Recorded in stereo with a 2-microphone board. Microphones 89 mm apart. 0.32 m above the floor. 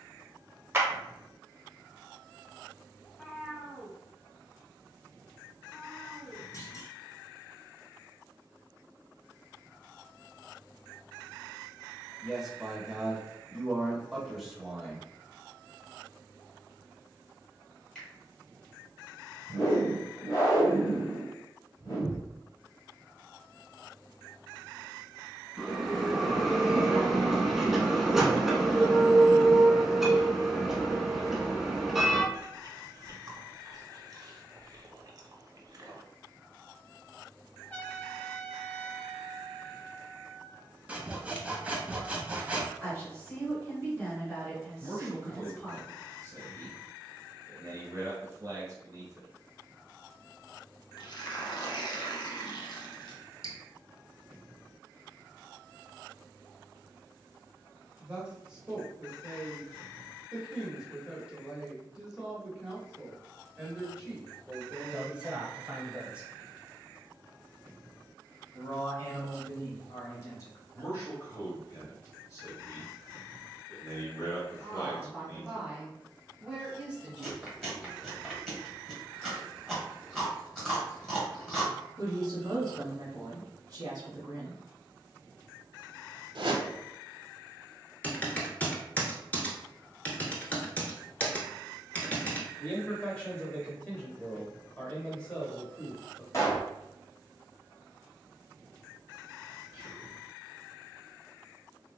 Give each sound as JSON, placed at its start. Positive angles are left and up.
{"t": 0.7, "sound": "a clap", "side_deg": -30, "distance_m": 0.8}
{"t": 3.0, "sound": "a cat meowing", "side_deg": 0, "distance_m": 1.1}
{"t": 6.5, "sound": "a clunk", "side_deg": 40, "distance_m": 0.8}
{"t": 12.2, "sound": "a man speaking", "side_deg": 0, "distance_m": 1.2}
{"t": 17.9, "sound": "a finger snap", "side_deg": 5, "distance_m": 1.6}
{"t": 19.5, "sound": "a whoosh", "side_deg": 35, "distance_m": 1.7}
{"t": 25.6, "sound": "a bell", "side_deg": -5, "distance_m": 0.7}
{"t": 32.3, "sound": "chewing", "side_deg": -45, "distance_m": 0.6}
{"t": 37.7, "sound": "a trumpet", "side_deg": 20, "distance_m": 0.7}
{"t": 40.9, "sound": "sawing", "side_deg": -15, "distance_m": 0.6}
{"t": 42.8, "sound": "a woman speaking", "side_deg": 20, "distance_m": 1.2}
{"t": 44.8, "sound": "a man speaking", "side_deg": -40, "distance_m": 1.9}
{"t": 51.0, "sound": "tearing paper", "side_deg": 55, "distance_m": 0.7}
{"t": 53.4, "sound": "dripping", "side_deg": -85, "distance_m": 0.8}
{"t": 58.0, "sound": "a woman speaking", "side_deg": -10, "distance_m": 1.1}
{"t": 64.9, "sound": "a man speaking", "side_deg": -15, "distance_m": 1.0}
{"t": 68.5, "sound": "a man speaking", "side_deg": 35, "distance_m": 1.4}
{"t": 70.7, "sound": "a man speaking", "side_deg": 35, "distance_m": 1.7}
{"t": 74.6, "sound": "a woman speaking", "side_deg": -10, "distance_m": 1.7}
{"t": 77.2, "sound": "chewing", "side_deg": 5, "distance_m": 1.4}
{"t": 82.0, "sound": "a woman speaking", "side_deg": -40, "distance_m": 1.2}
{"t": 86.3, "sound": "a whoosh", "side_deg": -65, "distance_m": 0.5}
{"t": 88.0, "sound": "typing on a keyboard", "side_deg": 20, "distance_m": 0.8}
{"t": 92.6, "sound": "a man speaking", "side_deg": 15, "distance_m": 0.9}
{"t": 96.3, "sound": "a pop", "side_deg": 35, "distance_m": 1.4}
{"t": 99.7, "sound": "whispering", "side_deg": -20, "distance_m": 1.5}